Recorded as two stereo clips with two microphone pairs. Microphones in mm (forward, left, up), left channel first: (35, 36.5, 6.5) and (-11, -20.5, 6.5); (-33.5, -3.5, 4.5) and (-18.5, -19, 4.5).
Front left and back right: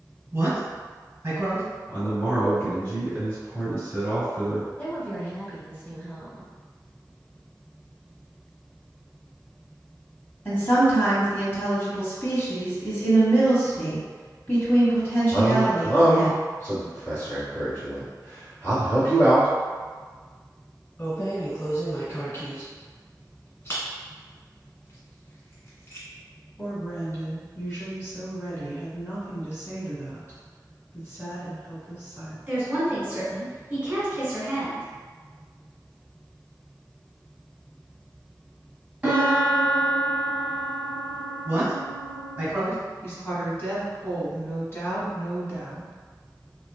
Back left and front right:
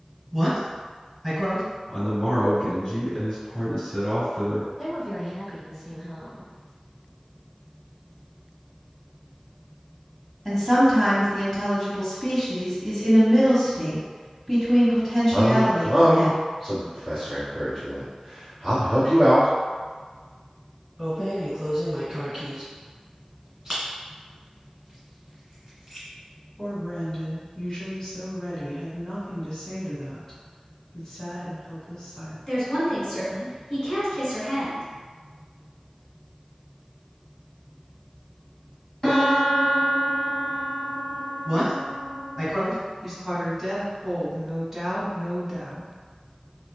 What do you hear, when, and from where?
0.3 s a man speaking: 135° right, 1.8 m
1.9 s a man speaking: 95° left, 1.8 m
4.8 s a woman speaking: 60° left, 1.2 m
10.4 s a woman speaking: 80° left, 1.2 m
15.3 s a man speaking: 85° left, 1.6 m
21.0 s keys jangling: 10° left, 1.5 m
26.6 s a woman speaking: 90° left, 1.9 m
32.5 s a woman speaking: 165° left, 1.7 m
39.0 s a piano: 170° left, 1.3 m
41.5 s a man speaking: 155° right, 1.6 m
43.0 s a woman speaking: 30° left, 1.1 m